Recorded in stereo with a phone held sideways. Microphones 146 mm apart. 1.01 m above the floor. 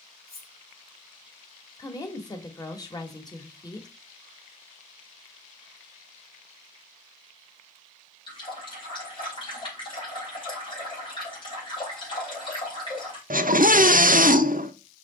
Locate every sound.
0.3 s cutlery clinking: 45° left (ahead or behind), 4 m
1.8 s a woman speaking: 25° left (ahead or behind), 1.2 m
8.3 s a running tap: 35° left (ahead or behind), 3.5 m
13.3 s a scream: 70° right (ahead or behind), 0.5 m